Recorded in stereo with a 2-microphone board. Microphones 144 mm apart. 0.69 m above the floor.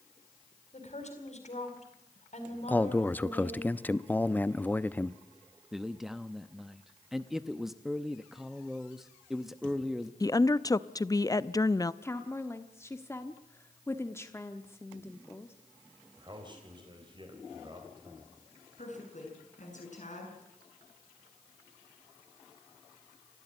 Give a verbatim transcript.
The curtain was dropped, and the all doors were closed against him. All men avoided him. They lay down that night, and if it was early that Connell rose, it was earlier. He undertook to be at Durnmill. Count more lights, she said, with entrancing dimples. The house was as yet without a tenant. Perfectly, answered Tad.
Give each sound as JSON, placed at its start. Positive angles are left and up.
{"t": 0.7, "sound": "a woman speaking", "side_deg": 55, "distance_m": 4.5}
{"t": 2.7, "sound": "a man speaking", "side_deg": 10, "distance_m": 0.6}
{"t": 5.7, "sound": "a man speaking", "side_deg": 0, "distance_m": 0.8}
{"t": 10.2, "sound": "a woman speaking", "side_deg": 25, "distance_m": 0.5}
{"t": 12.0, "sound": "a woman speaking", "side_deg": 20, "distance_m": 1.0}
{"t": 16.2, "sound": "a man speaking", "side_deg": -35, "distance_m": 3.5}
{"t": 18.8, "sound": "a woman speaking", "side_deg": 60, "distance_m": 6.5}